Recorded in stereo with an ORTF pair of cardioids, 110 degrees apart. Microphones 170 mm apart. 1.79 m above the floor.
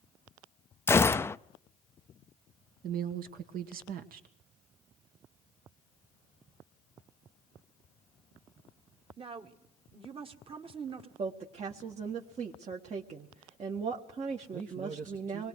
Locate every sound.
0.9 s a gunshot: 15° left, 0.5 m
2.8 s a woman speaking: 65° right, 2 m
9.2 s a woman speaking: 35° right, 1.9 m
11.2 s a woman speaking: 45° right, 1.6 m
14.5 s a man speaking: 55° right, 1.6 m